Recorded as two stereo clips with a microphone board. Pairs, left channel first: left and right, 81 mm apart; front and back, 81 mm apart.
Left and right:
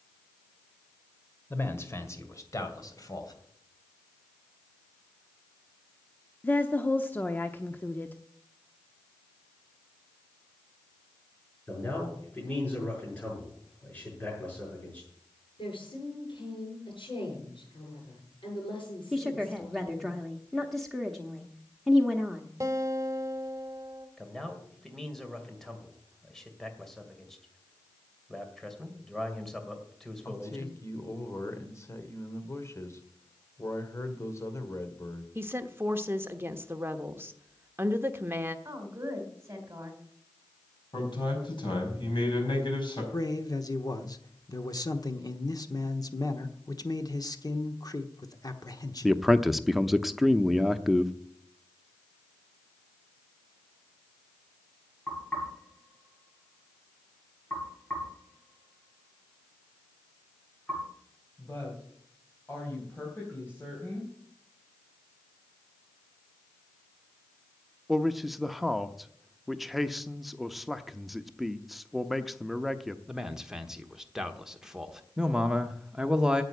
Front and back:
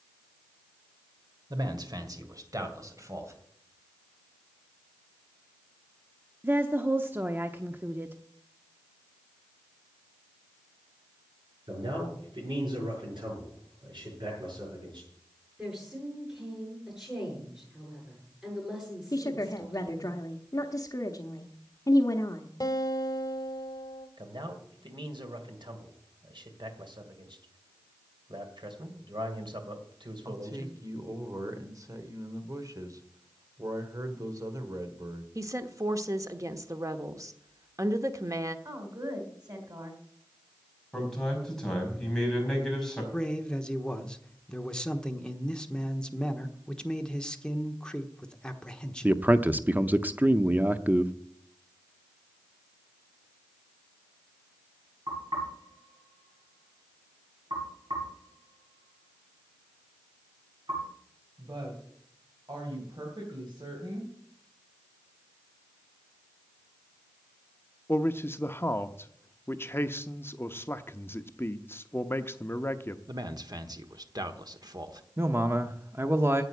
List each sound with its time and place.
1.5 s a man speaking: 150° left, 1.7 m; by 3.3 s 130° left, 2.5 m
6.4 s a woman speaking: 140° left, 0.8 m
11.7 s a man speaking: 165° left, 7 m
15.6 s a woman speaking: 95° left, 7.5 m
19.1 s a woman speaking: straight ahead, 0.9 m
22.6 s a guitar: 40° right, 0.8 m
24.2 s a man speaking: 175° left, 2.5 m
30.2 s a man speaking: 140° left, 1.7 m
35.4 s a woman speaking: 145° right, 1.0 m
38.6 s a woman speaking: 145° right, 3.5 m
40.9 s a man speaking: 80° left, 4.5 m
43.1 s a man speaking: 75° left, 1.1 m
49.0 s a man speaking: 170° right, 0.6 m
55.1 s knocking: 160° left, 8 m
61.4 s a woman speaking: 155° left, 3.5 m
67.9 s a man speaking: 5° right, 0.7 m
73.1 s a man speaking: 170° right, 1.1 m
75.2 s a man speaking: 160° right, 0.8 m